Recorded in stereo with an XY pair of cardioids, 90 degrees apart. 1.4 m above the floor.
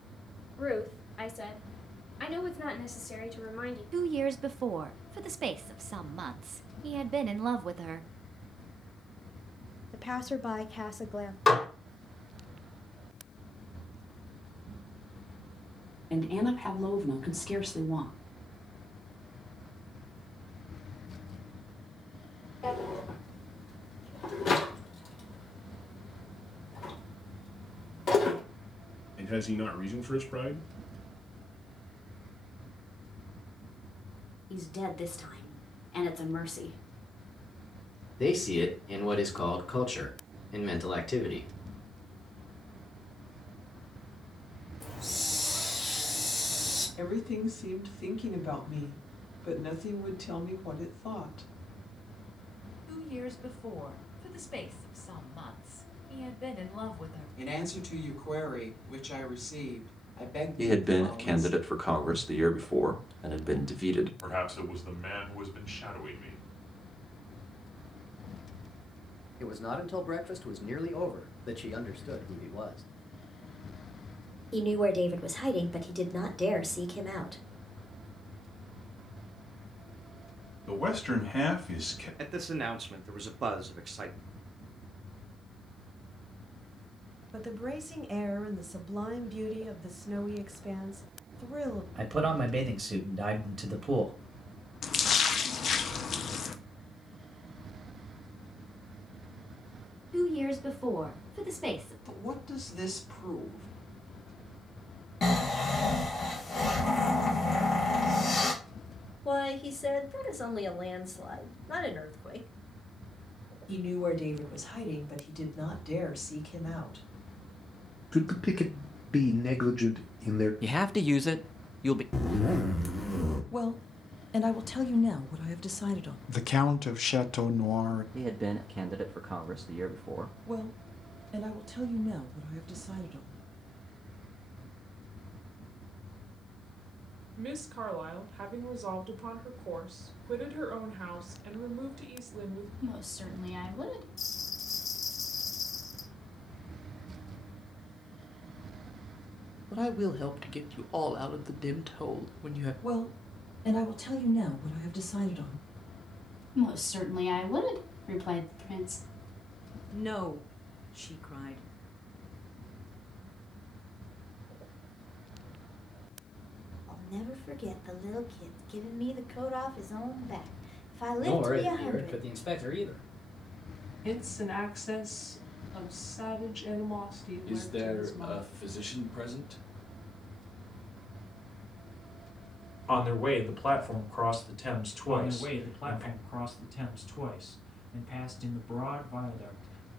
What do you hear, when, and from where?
0.6 s a woman speaking: 35° left, 0.8 m; by 3.8 s 45° left, 3 m
3.9 s a woman speaking: 60° right, 0.6 m
9.9 s a woman speaking: 30° left, 0.7 m
11.5 s dishes clattering: 35° left, 2.5 m
16.1 s a woman speaking: 25° left, 1.9 m
22.6 s a drawer: 60° left, 1.9 m
29.2 s a man speaking: 5° left, 2 m
34.5 s a woman speaking: 65° left, 1.7 m
38.2 s a man speaking: 45° left, 3 m
44.8 s a hiss: 25° left, 1.7 m
47.0 s a woman speaking: 70° left, 2 m
52.9 s a woman speaking: 40° left, 1.6 m
57.4 s a woman speaking: 50° left, 3 m
60.6 s a man speaking: 5° left, 1.2 m
64.2 s a man speaking: 25° left, 3 m
69.4 s a man speaking: 45° left, 1.0 m
74.5 s a woman speaking: 10° left, 1.4 m
80.7 s a man speaking: 35° left, 1.7 m
82.2 s a man speaking: 50° right, 0.7 m
87.3 s a woman speaking: 20° right, 1.1 m
92.0 s a man speaking: 40° right, 1.0 m
94.8 s a splash: 60° left, 0.5 m
100.1 s a woman speaking: 5° right, 1.2 m
102.0 s a woman speaking: 45° left, 2.5 m
105.2 s snoring: 55° left, 1.4 m
109.2 s a woman speaking: 40° left, 1.6 m
113.7 s a woman speaking: 50° left, 3 m
118.1 s a man speaking: 20° left, 0.7 m
120.6 s a man speaking: 20° left, 0.6 m
122.1 s a zipper: 15° left, 1.0 m
123.5 s a woman speaking: 35° left, 0.7 m
126.3 s a man speaking: 65° left, 0.6 m
128.1 s a man speaking: 25° right, 0.5 m
130.5 s a woman speaking: 25° right, 0.7 m
137.4 s a woman speaking: 65° right, 0.9 m
142.8 s a woman speaking: 40° left, 2.0 m
144.2 s a bell: 60° left, 0.7 m
149.7 s a woman speaking: 20° left, 0.9 m
152.8 s a woman speaking: 50° left, 2.5 m
156.6 s a woman speaking: 55° left, 3.5 m
159.9 s a woman speaking: 15° left, 0.7 m
166.9 s a woman speaking: 35° left, 1.3 m
171.2 s a man speaking: 60° left, 2.5 m
174.0 s a woman speaking: 60° left, 3.5 m
177.5 s a man speaking: 50° left, 1.5 m
182.9 s a man speaking: 35° left, 2.5 m
185.1 s a man speaking: 45° left, 3.5 m